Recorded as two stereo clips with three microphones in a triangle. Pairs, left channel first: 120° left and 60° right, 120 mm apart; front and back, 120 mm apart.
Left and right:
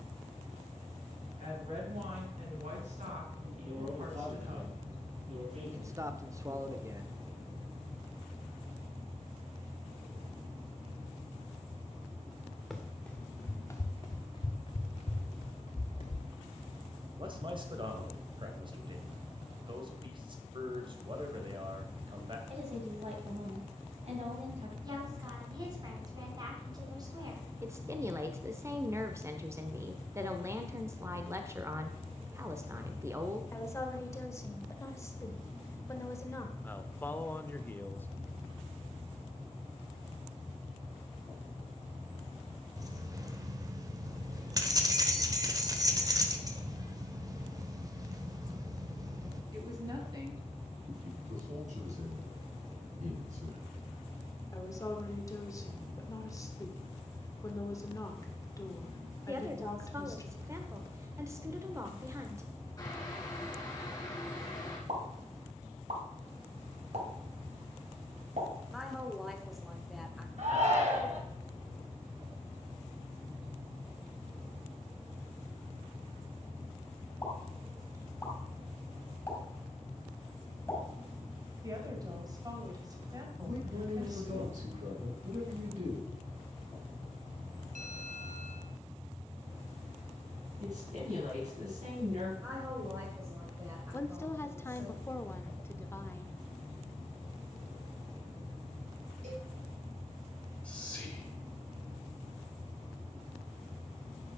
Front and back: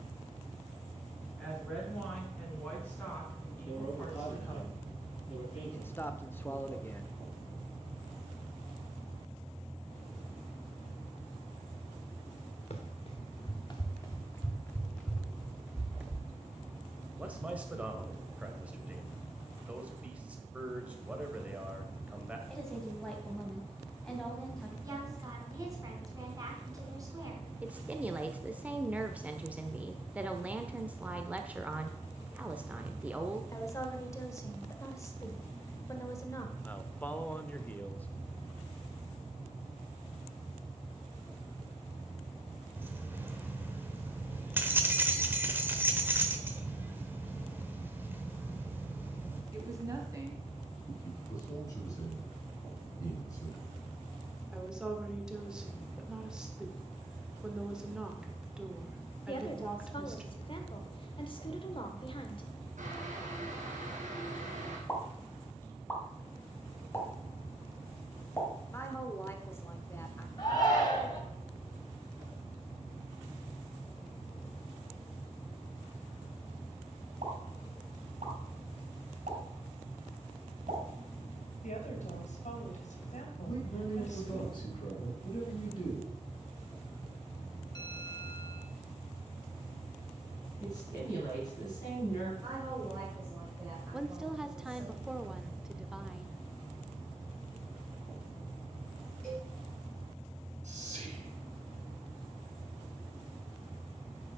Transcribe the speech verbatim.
Add red wine and white stock in equal parts to the dough. It stopped and swallowed again. What's my speedometer? Cried Mister Damon. Those beasts, birds, whatever they are, come back. It is a delightful moment. And old man Tuck, young Scott, and his friends ran back into their square. It stimulates the same nerve centers in me that a lantern slide lecture on Palestine, the old... I was already dozing, but not asleep, when there was a knock. I'll follow on your heels. It was nothing. The soldiers in, he answered. I was already dozing, but not asleep, when there was a knock at the door. The other dogs followed his example and scooted along behind. My whole life was like that. The other dogs followed his example. Quit running your dogs, he cried. Whatever you do. It stimulates the same nerve. My whole life is like that. One still has time before one to divine. C.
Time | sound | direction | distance
1.4 | a woman speaking | 80° right | 5.5 m
3.6 | a man speaking | 35° right | 6.5 m
5.7 | a man speaking | 50° right | 0.8 m
12.7 | running footsteps | 30° left | 1.7 m
17.2 | a man speaking | 100° right | 1.7 m
22.5 | a woman speaking | 85° right | 3 m
24.8 | a woman speaking | 120° right | 3.5 m
27.6 | a woman speaking | 110° right | 0.9 m
33.5 | a woman speaking | 60° left | 1.4 m
36.6 | a man speaking | 65° left | 0.8 m
42.8 | keys jangling | 110° right | 1.1 m
49.5 | a woman speaking | 115° right | 2.5 m
50.9 | a man speaking | 65° right | 4.5 m
54.5 | a woman speaking | 105° left | 1.5 m
59.3 | a woman speaking | 5° right | 1.5 m
62.8 | boiling | 175° right | 3.5 m
64.9 | a pop | 70° right | 2.5 m
68.7 | a woman speaking | 25° left | 1.3 m
70.4 | a shout | 55° right | 3 m
77.2 | a pop | 170° right | 4 m
81.6 | a woman speaking | 5° right | 2.5 m
83.4 | a man speaking | 50° right | 4.5 m
87.8 | a bell | 55° right | 1.1 m
90.6 | a woman speaking | 60° right | 4.5 m
92.4 | a woman speaking | 115° right | 2 m
93.9 | a woman speaking | 105° left | 0.8 m
99.2 | a cowbell | 80° right | 4 m
100.6 | whispering | 160° right | 3.5 m